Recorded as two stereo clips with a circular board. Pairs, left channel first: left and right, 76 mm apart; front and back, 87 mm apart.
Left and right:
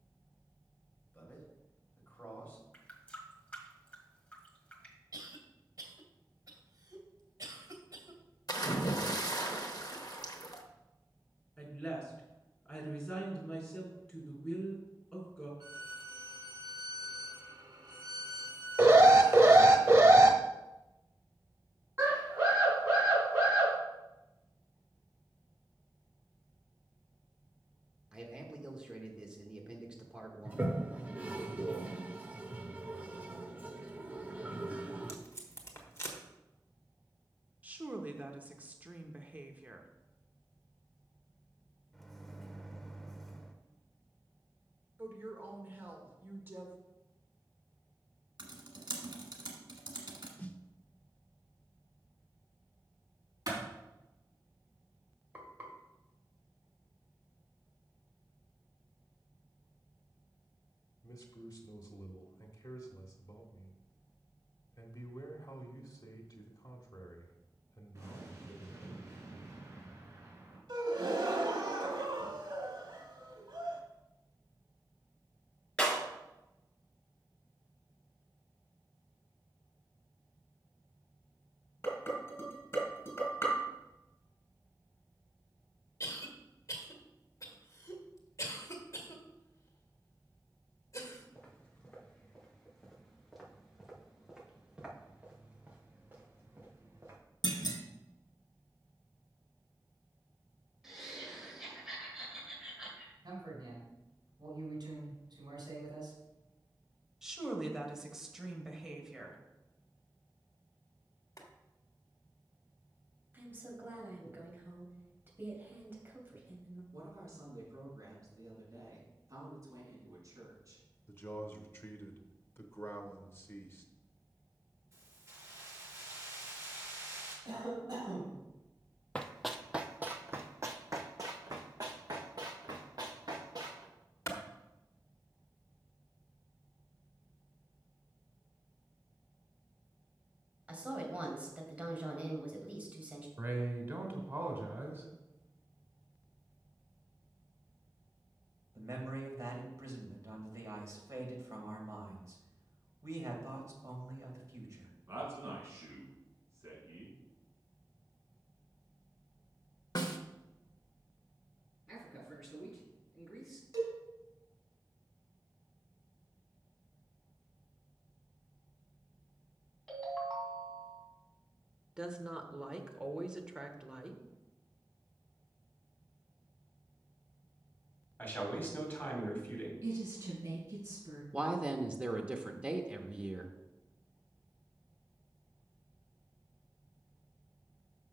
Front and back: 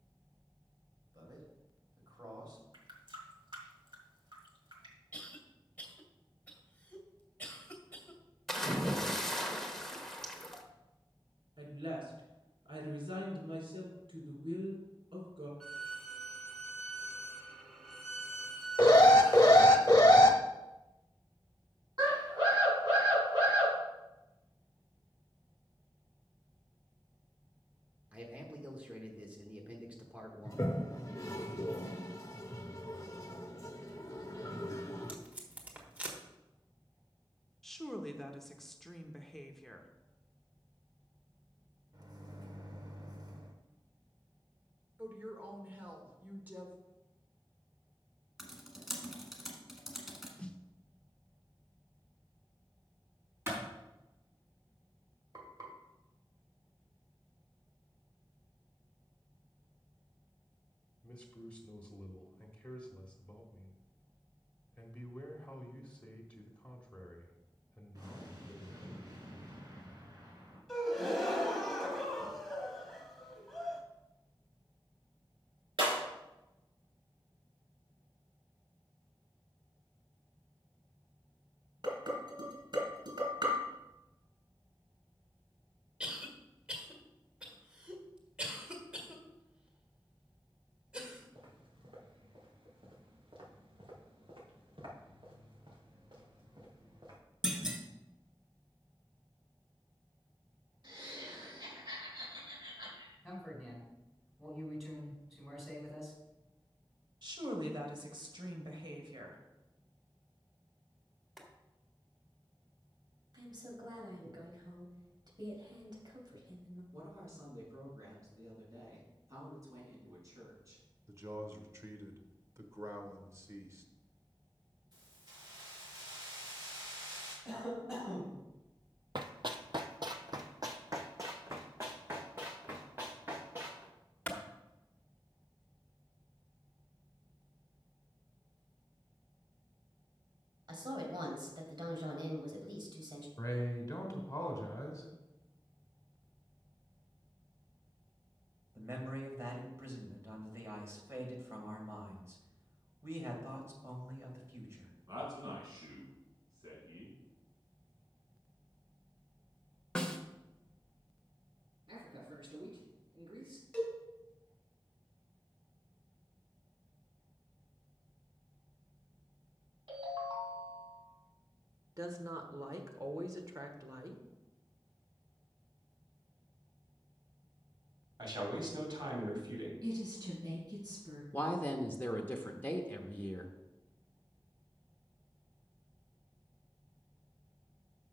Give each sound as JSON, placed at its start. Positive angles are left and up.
{"t": 1.1, "sound": "a man speaking", "azimuth_deg": 150, "distance_m": 2.5}
{"t": 2.7, "sound": "a running tap", "azimuth_deg": 160, "distance_m": 1.6}
{"t": 5.1, "sound": "a cough", "azimuth_deg": -70, "distance_m": 2.0}
{"t": 8.5, "sound": "a splash", "azimuth_deg": 85, "distance_m": 1.0}
{"t": 11.6, "sound": "a woman speaking", "azimuth_deg": 170, "distance_m": 4.5}
{"t": 15.6, "sound": "a violin", "azimuth_deg": -85, "distance_m": 1.1}
{"t": 18.8, "sound": "an alarm", "azimuth_deg": -40, "distance_m": 1.1}
{"t": 22.0, "sound": "a scream", "azimuth_deg": -150, "distance_m": 3.5}
{"t": 28.1, "sound": "a man speaking", "azimuth_deg": -140, "distance_m": 1.3}
{"t": 30.4, "sound": "a toilet flushing", "azimuth_deg": -30, "distance_m": 0.8}
{"t": 35.1, "sound": "tape being pulled", "azimuth_deg": 115, "distance_m": 1.3}
{"t": 37.6, "sound": "a woman speaking", "azimuth_deg": -80, "distance_m": 0.7}
{"t": 41.9, "sound": "a microwave", "azimuth_deg": 175, "distance_m": 0.9}
{"t": 45.0, "sound": "a woman speaking", "azimuth_deg": -125, "distance_m": 1.6}
{"t": 48.4, "sound": "typing on a keyboard", "azimuth_deg": -95, "distance_m": 1.5}
{"t": 50.4, "sound": "a snare drum", "azimuth_deg": 60, "distance_m": 0.5}
{"t": 53.5, "sound": "a clap", "azimuth_deg": -120, "distance_m": 4.0}
{"t": 55.3, "sound": "frying", "azimuth_deg": -150, "distance_m": 2.0}
{"t": 61.0, "sound": "a man speaking", "azimuth_deg": 75, "distance_m": 1.5}
{"t": 67.9, "sound": "an explosion", "azimuth_deg": -135, "distance_m": 3.0}
{"t": 70.7, "sound": "a gasp", "azimuth_deg": -90, "distance_m": 1.5}
{"t": 75.8, "sound": "breaking glass", "azimuth_deg": 170, "distance_m": 4.5}
{"t": 81.8, "sound": "dishes clattering", "azimuth_deg": 150, "distance_m": 3.0}
{"t": 86.0, "sound": "a cough", "azimuth_deg": 105, "distance_m": 1.9}
{"t": 91.3, "sound": "footsteps", "azimuth_deg": 165, "distance_m": 4.0}
{"t": 97.4, "sound": "a clunk", "azimuth_deg": 100, "distance_m": 1.3}
{"t": 100.8, "sound": "laughter", "azimuth_deg": -175, "distance_m": 2.5}
{"t": 103.2, "sound": "a man speaking", "azimuth_deg": -90, "distance_m": 4.0}
{"t": 107.2, "sound": "a woman speaking", "azimuth_deg": -170, "distance_m": 1.9}
{"t": 111.4, "sound": "boiling", "azimuth_deg": 90, "distance_m": 1.6}
{"t": 113.3, "sound": "a woman speaking", "azimuth_deg": -150, "distance_m": 3.0}
{"t": 116.9, "sound": "a woman speaking", "azimuth_deg": -130, "distance_m": 4.5}
{"t": 121.1, "sound": "a man speaking", "azimuth_deg": 135, "distance_m": 1.1}
{"t": 124.9, "sound": "keys jangling", "azimuth_deg": -140, "distance_m": 4.5}
{"t": 127.5, "sound": "a cough", "azimuth_deg": -100, "distance_m": 3.5}
{"t": 129.2, "sound": "running footsteps", "azimuth_deg": 165, "distance_m": 0.8}
{"t": 134.3, "sound": "a clap", "azimuth_deg": 65, "distance_m": 1.2}
{"t": 140.7, "sound": "a woman speaking", "azimuth_deg": -160, "distance_m": 2.0}
{"t": 143.4, "sound": "a man speaking", "azimuth_deg": -40, "distance_m": 1.3}
{"t": 148.8, "sound": "a man speaking", "azimuth_deg": -125, "distance_m": 2.0}
{"t": 155.1, "sound": "a man speaking", "azimuth_deg": -140, "distance_m": 4.5}
{"t": 159.9, "sound": "a snare drum", "azimuth_deg": 80, "distance_m": 0.9}
{"t": 161.9, "sound": "a man speaking", "azimuth_deg": 180, "distance_m": 4.0}
{"t": 163.7, "sound": "a cowbell", "azimuth_deg": -75, "distance_m": 3.0}
{"t": 169.9, "sound": "a ringtone", "azimuth_deg": 170, "distance_m": 3.0}
{"t": 172.0, "sound": "a woman speaking", "azimuth_deg": -160, "distance_m": 1.1}
{"t": 178.2, "sound": "a man speaking", "azimuth_deg": 155, "distance_m": 2.5}
{"t": 179.8, "sound": "a woman speaking", "azimuth_deg": -135, "distance_m": 4.0}
{"t": 181.3, "sound": "a woman speaking", "azimuth_deg": -40, "distance_m": 0.7}